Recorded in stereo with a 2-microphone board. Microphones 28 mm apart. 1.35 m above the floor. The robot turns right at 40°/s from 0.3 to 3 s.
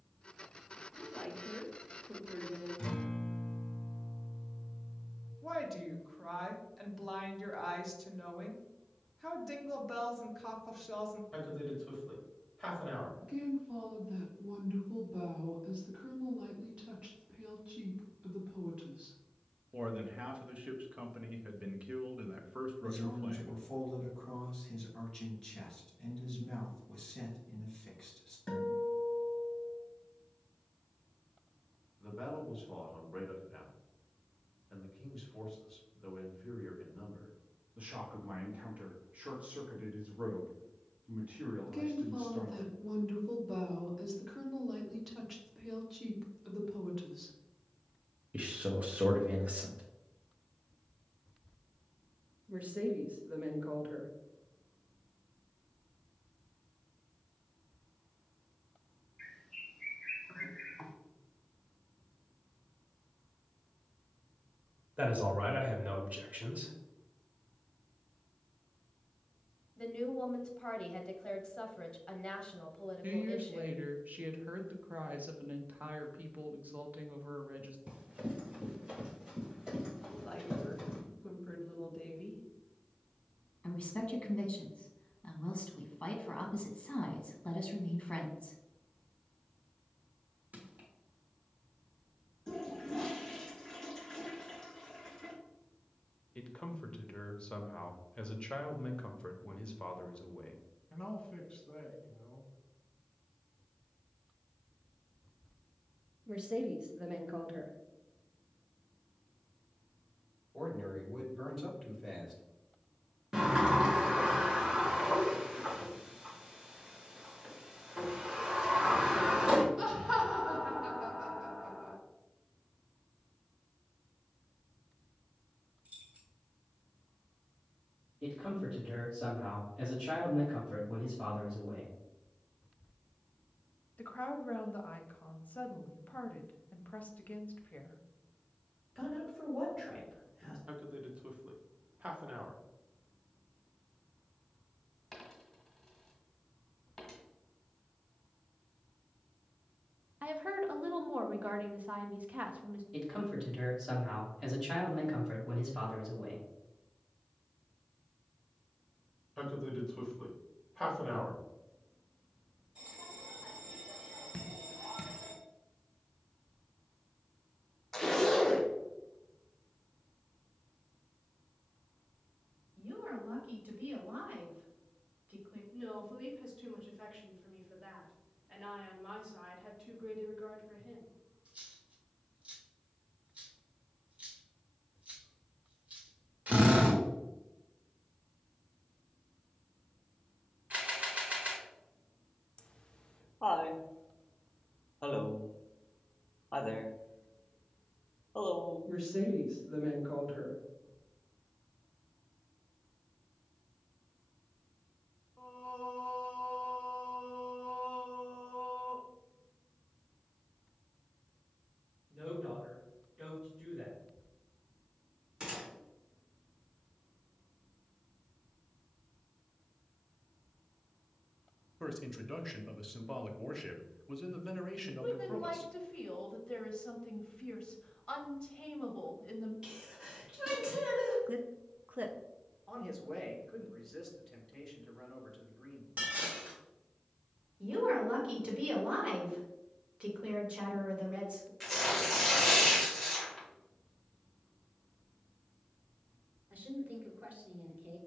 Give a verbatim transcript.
Why do you cry and blind your eyes to knowing how dingle bells and cockle shells and calculated swiftly? Half an hour. Again followed that wonderful bow as the colonel lightly touched the pale cheek of the poetess. More than half of the ship's company had been killed in that first rush His of arms flame. were folded across his arching chest, and his mouth was set in a fixed. The battle was fought on Breda Town, and the king's forces, though inferior in number. The shock of my encounter short-circuited his robe. He materialized Again in followed starlight. That wonderful bow as the colonel lightly touched the pale cheek of the poetess. He's so sort of innocent. Mercedes, the men called her. That is all right. I have no objections. The New Woman's Party had declared suffrage a national political issue. Two years issue. later, she had heard the cries of an entire people exulting over a register. Light work, whimpered little Davy. I respect your convictions, and whilst we fight for opposite sides, let us remain friends. It comforted her, somehow, as a child may comfort when his father is away. And I'll fix that, you know. Mercedes, the men called her. Ordinary wood burns up too fast. It comforted her, somehow, as a child may comfort when his father is away. The crowd round the icon suddenly parted and pressed against Pierre. Gone out for what tripe? asked calculated swiftly. Half an hour. I have heard a little more regarding the Siamese cats from Mister It comforted her, somehow, as a child may comfort when his father is away. Calculated swiftly. Half an hour. You are lucky to be alive, declared. No, Philippe has too much affection for me for that, and I, on my side, have too great a regard for him. Hi. Hello. Hi there. Hello. Mercedes, the men called her. No, daughter. Don't do that. First introduction of a symbolic worship was in the veneration of Women the cross. Women like to feel that there is something fierce, untamable in them. Clip, clip. On his way, he couldn't resist the temptation to run over to the green. You are lucky to be alive, declared Chatterer the Red Squirrel. I shouldn't think of questioning in a cave.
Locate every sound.
0.9 s a woman speaking: 170° left, 1.1 m; by 2.7 s 120° right, 1.1 m
2.8 s a guitar: 25° left (ahead or behind), 0.7 m; by 5.3 s 30° left (ahead or behind), 0.7 m
5.4 s a woman speaking: centre (ahead or behind), 0.8 m
11.3 s a man speaking: centre (ahead or behind), 2.5 m
13.2 s a woman speaking: 45° right (ahead or behind), 1.8 m
19.7 s a man speaking: 50° right (ahead or behind), 0.7 m
22.8 s a man speaking: 20° left (ahead or behind), 2 m
28.5 s a guitar: 25° left (ahead or behind), 1.3 m
32.0 s a man speaking: 5° left (ahead or behind), 1.3 m
37.8 s a man speaking: 55° right (ahead or behind), 1.0 m
41.7 s a woman speaking: 5° right (ahead or behind), 1.0 m
48.3 s a man speaking: 60° right (ahead or behind), 0.6 m
52.5 s a woman speaking: 60° right (ahead or behind), 0.9 m
59.2 s a bird: 15° left (ahead or behind), 0.6 m
65.0 s a man speaking: 65° right (ahead or behind), 1.2 m
69.8 s a woman speaking: 30° left (ahead or behind), 0.8 m
73.0 s a woman speaking: 80° right, 0.6 m
77.9 s running footsteps: 45° right (ahead or behind), 1.9 m; by 81.0 s 10° right (ahead or behind), 4 m
80.0 s a woman speaking: 20° left (ahead or behind), 1.7 m
83.6 s a woman speaking: 45° left (ahead or behind), 0.9 m
90.5 s crushing: 75° right (ahead or behind), 0.9 m
92.5 s a toilet flushing: 20° left (ahead or behind), 2.0 m
96.3 s a man speaking: 35° left (ahead or behind), 0.6 m
100.9 s a man speaking: 35° left (ahead or behind), 1.1 m
106.3 s a woman speaking: 35° right (ahead or behind), 0.6 m
110.5 s a man speaking: 5° right (ahead or behind), 1.9 m
113.3 s a sliding door: 25° right (ahead or behind), 1.2 m
119.8 s laughter: 20° right (ahead or behind), 1.4 m
125.8 s keys jangling: 65° right (ahead or behind), 1.3 m
128.2 s a man speaking: 25° right (ahead or behind), 1.8 m
134.0 s a woman speaking: 75° left (ahead or behind), 0.6 m
138.9 s a woman speaking: 5° right (ahead or behind), 1.8 m
140.7 s a man speaking: 50° right (ahead or behind), 0.7 m
145.1 s a dropped coin: 15° left (ahead or behind), 1.3 m
150.2 s a woman speaking: 65° right (ahead or behind), 0.6 m
152.9 s a man speaking: 15° right (ahead or behind), 1.7 m
159.4 s a man speaking: 5° left (ahead or behind), 1.9 m
162.8 s a bell: 30° right (ahead or behind), 2 m
164.3 s dripping: 50° left (ahead or behind), 0.6 m
167.9 s a zipper: 10° left (ahead or behind), 0.7 m
172.8 s a woman speaking: 85° right, 1.3 m
175.7 s a woman speaking: 20° right (ahead or behind), 1.6 m
181.4 s a dropped coin: 45° right (ahead or behind), 1.1 m
186.5 s a drill: 70° right (ahead or behind), 1.0 m
190.7 s a camera shutter: 60° right (ahead or behind), 1.4 m
192.6 s laughter: 35° left (ahead or behind), 0.5 m
198.8 s a woman speaking: centre (ahead or behind), 1.6 m
205.4 s singing: 45° left (ahead or behind), 0.7 m
212.1 s a woman speaking: 10° right (ahead or behind), 1.7 m
215.4 s a gunshot: 30° right (ahead or behind), 1.9 m
221.8 s a man speaking: 5° left (ahead or behind), 0.6 m
225.0 s a woman speaking: 30° left (ahead or behind), 1.0 m
229.6 s a sneeze: 20° right (ahead or behind), 1.7 m
231.3 s a woman speaking: 70° right (ahead or behind), 0.5 m
232.7 s a man speaking: centre (ahead or behind), 1.2 m
236.0 s dishes clattering: 60° right (ahead or behind), 1.3 m
237.6 s a woman speaking: 40° right (ahead or behind), 1.6 m
241.6 s tearing paper: 5° left (ahead or behind), 1.6 m
246.5 s a woman speaking: 75° right (ahead or behind), 1.2 m